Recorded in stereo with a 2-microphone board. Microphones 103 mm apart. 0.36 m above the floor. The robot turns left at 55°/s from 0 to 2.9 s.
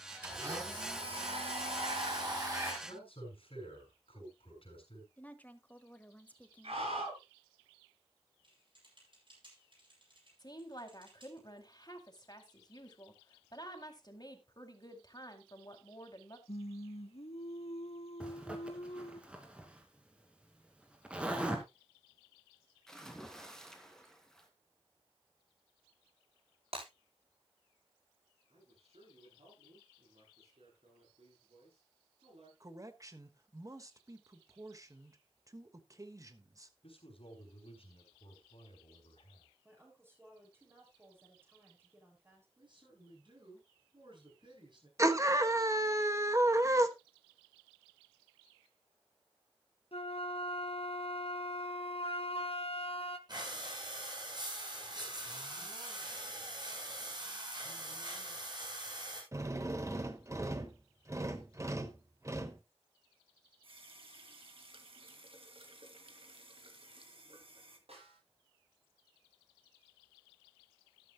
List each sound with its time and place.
0.2 s a blender: 20° right, 6 m; by 2.7 s 155° right, 6 m
2.8 s a man speaking: 65° left (ahead or behind), 6 m; by 5.1 s 60° left (ahead or behind), 6 m
5.2 s a woman speaking: 15° left (ahead or behind), 1.2 m
6.6 s a scream: 75° right (ahead or behind), 6.5 m
8.4 s typing on a keyboard: 55° right (ahead or behind), 7 m
10.4 s a woman speaking: 40° left (ahead or behind), 2 m
16.5 s singing: 70° left (ahead or behind), 0.7 m
18.2 s a zipper: 10° right (ahead or behind), 2.5 m
22.9 s a splash: 5° left (ahead or behind), 2 m
26.7 s breaking glass: 70° right (ahead or behind), 9 m
28.5 s a man speaking: 80° right, 9.5 m
32.6 s a man speaking: 35° right (ahead or behind), 1.2 m
36.8 s a man speaking: 65° left (ahead or behind), 4.5 m
39.6 s a woman speaking: 20° right (ahead or behind), 6.5 m
42.6 s a man speaking: 50° right (ahead or behind), 8.5 m
45.0 s a scream: 30° right (ahead or behind), 1.3 m
49.9 s a flute: 70° left (ahead or behind), 0.9 m
53.3 s breathing: 45° right (ahead or behind), 8 m
59.3 s a drill: 30° right (ahead or behind), 1.1 m
63.6 s a running tap: 60° right (ahead or behind), 1.9 m
67.9 s a snare drum: 75° right (ahead or behind), 8.5 m